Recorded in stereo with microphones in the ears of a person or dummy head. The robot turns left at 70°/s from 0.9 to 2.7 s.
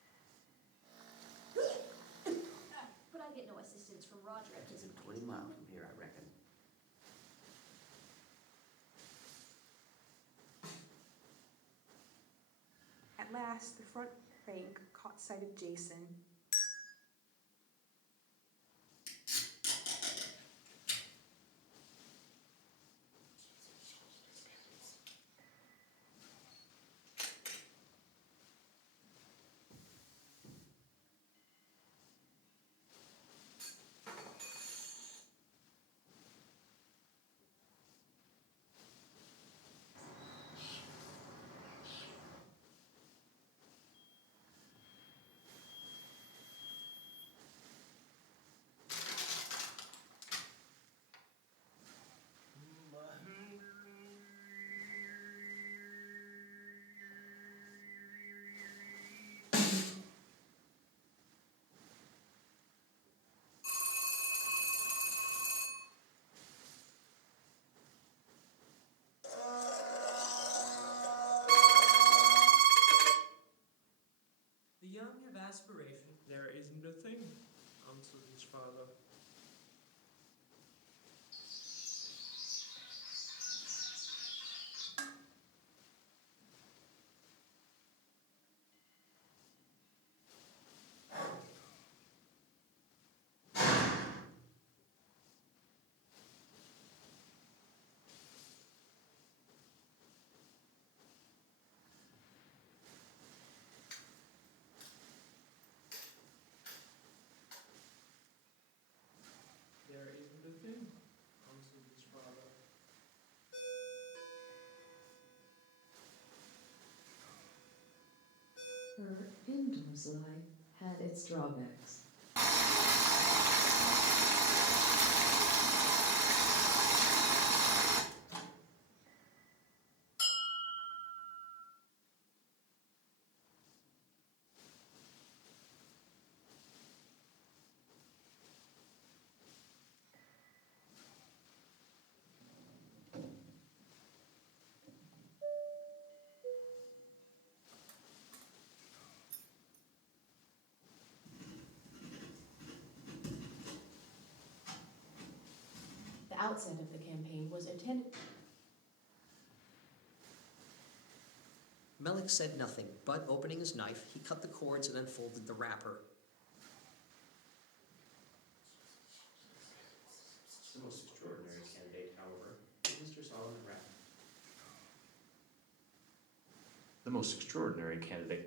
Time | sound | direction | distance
1.6 | a shout | 65° right (ahead or behind) | 1.3 m
3.1 | a woman speaking | 10° right (ahead or behind) | 1.5 m
4.6 | a man speaking | centre (ahead or behind) | 1.1 m
10.6 | a snare drum | 70° left (ahead or behind) | 3 m
13.2 | a woman speaking | 30° right (ahead or behind) | 0.7 m
16.5 | a bell | 40° left (ahead or behind) | 0.6 m
19.1 | tape being pulled | 75° left (ahead or behind) | 3 m
23.4 | whispering | 30° left (ahead or behind) | 1.1 m
25.1 | a camera shutter | 30° left (ahead or behind) | 1.6 m
29.7 | cutlery clinking | 60° left (ahead or behind) | 3 m
33.6 | a clunk | 5° right (ahead or behind) | 1.2 m
40.0 | a bird | 60° left (ahead or behind) | 1.6 m
43.9 | an explosion | 75° left (ahead or behind) | 3 m
48.9 | crushing | 75° left (ahead or behind) | 1.5 m
52.5 | singing | 40° right (ahead or behind) | 0.9 m
59.5 | a snare drum | 65° left (ahead or behind) | 1.5 m
63.6 | a phone ringing | 70° left (ahead or behind) | 3 m
69.2 | a blender | 60° left (ahead or behind) | 0.8 m
71.5 | a violin | 60° right (ahead or behind) | 0.6 m
74.8 | a man speaking | 70° left (ahead or behind) | 1.2 m
76.3 | a woman speaking | 75° left (ahead or behind) | 0.7 m
81.3 | a bird | 85° left | 3 m
85.0 | dishes clattering | 35° right (ahead or behind) | 1.1 m
91.1 | breathing | 45° left (ahead or behind) | 2.5 m
93.5 | a door slam | 65° left (ahead or behind) | 2.5 m
103.9 | a dropped coin | 60° left (ahead or behind) | 2.5 m
109.8 | a woman speaking | 35° left (ahead or behind) | 2.5 m
113.5 | a ringtone | 65° left (ahead or behind) | 2.5 m
119.0 | a woman speaking | 35° left (ahead or behind) | 0.8 m
122.4 | boiling | 20° right (ahead or behind) | 1.4 m
128.1 | a microwave | 20° left (ahead or behind) | 1.3 m
130.2 | a bell | 75° left (ahead or behind) | 4 m
142.4 | a sliding door | 40° right (ahead or behind) | 0.7 m
145.4 | a chime | 35° right (ahead or behind) | 0.9 m
149.3 | keys jangling | 60° right (ahead or behind) | 0.7 m
151.2 | writing | 65° left (ahead or behind) | 3 m
156.3 | a woman speaking | 25° left (ahead or behind) | 1.3 m
158.1 | a gunshot | 50° left (ahead or behind) | 3.5 m
162.0 | a man speaking | 85° left | 0.5 m
168.6 | whispering | 25° left (ahead or behind) | 0.7 m
170.7 | a man speaking | 65° left (ahead or behind) | 3 m
172.8 | a clap | 30° right (ahead or behind) | 1.1 m
177.1 | a man speaking | 10° right (ahead or behind) | 0.9 m